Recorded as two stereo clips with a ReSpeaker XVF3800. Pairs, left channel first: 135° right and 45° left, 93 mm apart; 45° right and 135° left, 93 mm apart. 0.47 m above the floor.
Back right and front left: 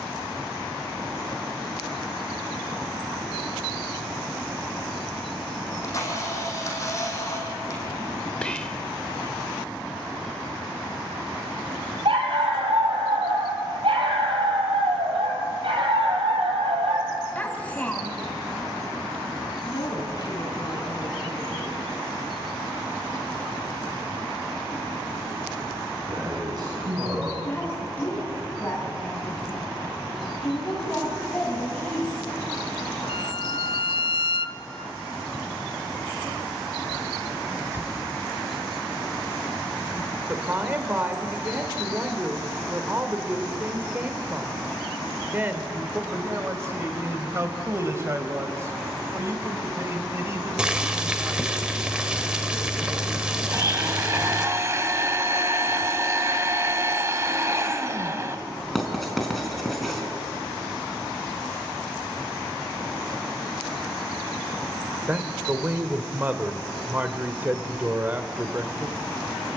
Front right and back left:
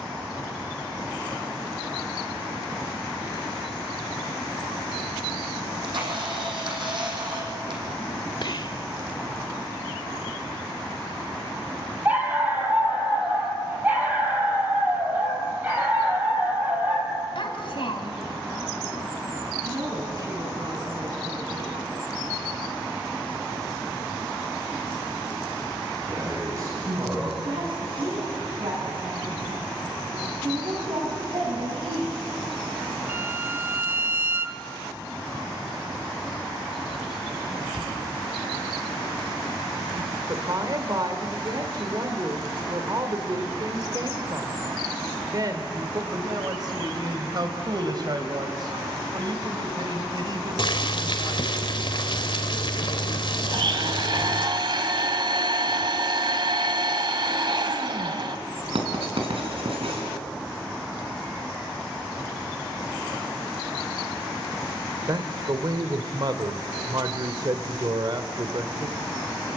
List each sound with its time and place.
5.7 s a camera shutter: 170° left, 6 m
8.4 s whispering: 60° right, 1.3 m
12.1 s a dog barking: 65° left, 3.5 m
17.4 s a child speaking: 60° right, 2 m
19.6 s a woman speaking: straight behind, 6.5 m
26.1 s a man speaking: 85° left, 4.5 m
27.4 s a woman speaking: 155° left, 4.5 m
33.1 s a violin: 160° right, 0.8 m
37.6 s a squeak: 110° left, 3.5 m
40.3 s a woman speaking: 110° left, 1.7 m
46.1 s a man speaking: 105° left, 2.5 m
50.6 s boiling: 35° right, 1.8 m
53.5 s a blender: 105° left, 1.4 m
58.8 s writing: 135° left, 5 m
65.1 s a man speaking: 110° left, 1.3 m